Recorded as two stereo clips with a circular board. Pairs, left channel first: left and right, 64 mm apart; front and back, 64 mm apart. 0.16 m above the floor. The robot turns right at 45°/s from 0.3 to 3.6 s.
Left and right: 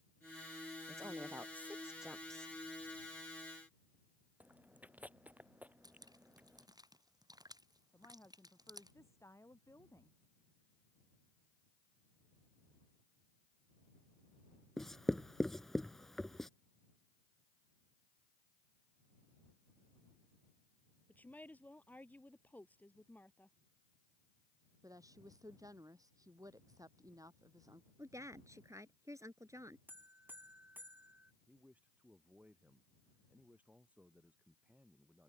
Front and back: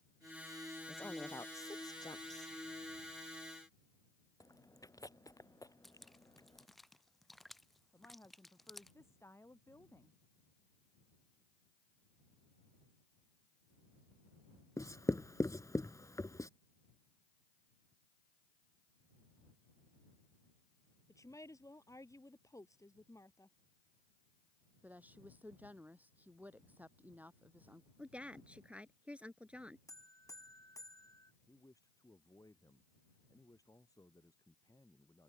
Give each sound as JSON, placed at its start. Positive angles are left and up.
{"t": 0.9, "sound": "a woman speaking", "azimuth_deg": -60}
{"t": 4.4, "sound": "chewing", "azimuth_deg": -25}
{"t": 5.8, "sound": "dripping", "azimuth_deg": -85}
{"t": 7.9, "sound": "a woman speaking", "azimuth_deg": 45}
{"t": 14.8, "sound": "writing", "azimuth_deg": 5}
{"t": 21.1, "sound": "a woman speaking", "azimuth_deg": 25}
{"t": 24.8, "sound": "a woman speaking", "azimuth_deg": -115}
{"t": 28.0, "sound": "a woman speaking", "azimuth_deg": -110}
{"t": 29.9, "sound": "a buzzer", "azimuth_deg": -30}
{"t": 31.5, "sound": "a man speaking", "azimuth_deg": -25}